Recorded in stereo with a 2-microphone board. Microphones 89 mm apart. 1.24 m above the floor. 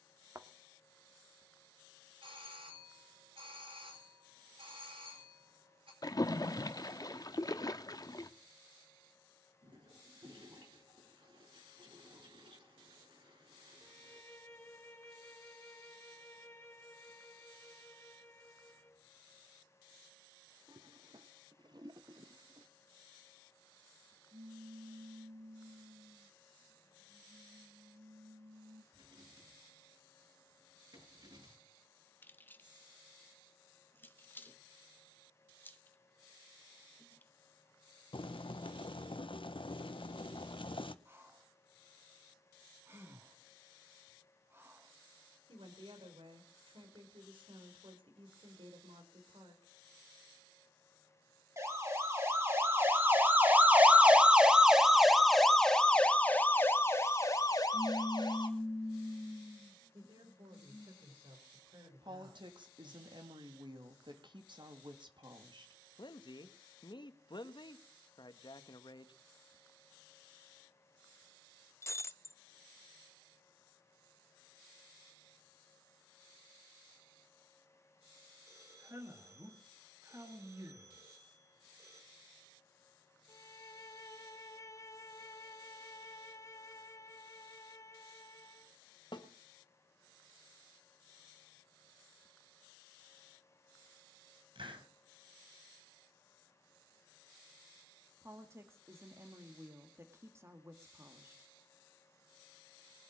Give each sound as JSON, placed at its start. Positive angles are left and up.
{"t": 0.3, "sound": "a thud", "side_deg": -30, "distance_m": 1.3}
{"t": 2.2, "sound": "a doorbell", "side_deg": -85, "distance_m": 5.0}
{"t": 6.0, "sound": "a splash", "side_deg": 45, "distance_m": 0.9}
{"t": 9.6, "sound": "a toilet flushing", "side_deg": -65, "distance_m": 6.5}
{"t": 13.8, "sound": "a violin", "side_deg": 25, "distance_m": 4.0}
{"t": 20.7, "sound": "a toilet flushing", "side_deg": -50, "distance_m": 0.7}
{"t": 24.3, "sound": "a pop", "side_deg": -75, "distance_m": 1.3}
{"t": 28.9, "sound": "a rattle", "side_deg": -55, "distance_m": 7.5}
{"t": 32.2, "sound": "keys jangling", "side_deg": 25, "distance_m": 1.0}
{"t": 38.1, "sound": "boiling", "side_deg": 70, "distance_m": 0.9}
{"t": 41.0, "sound": "breathing", "side_deg": -25, "distance_m": 3.0}
{"t": 45.5, "sound": "a woman speaking", "side_deg": -75, "distance_m": 4.0}
{"t": 51.6, "sound": "a siren", "side_deg": -35, "distance_m": 3.5}
{"t": 57.7, "sound": "a pop", "side_deg": 25, "distance_m": 1.6}
{"t": 59.9, "sound": "a woman speaking", "side_deg": -65, "distance_m": 5.5}
{"t": 62.0, "sound": "a woman speaking", "side_deg": -60, "distance_m": 2.5}
{"t": 66.0, "sound": "a man speaking", "side_deg": 60, "distance_m": 1.2}
{"t": 71.8, "sound": "breaking glass", "side_deg": 30, "distance_m": 0.6}
{"t": 78.5, "sound": "a man speaking", "side_deg": -35, "distance_m": 2.0}
{"t": 83.3, "sound": "a violin", "side_deg": 35, "distance_m": 0.6}
{"t": 89.1, "sound": "a snare drum", "side_deg": 60, "distance_m": 2.0}
{"t": 94.5, "sound": "a hiss", "side_deg": -70, "distance_m": 3.5}
{"t": 98.2, "sound": "a woman speaking", "side_deg": -30, "distance_m": 1.9}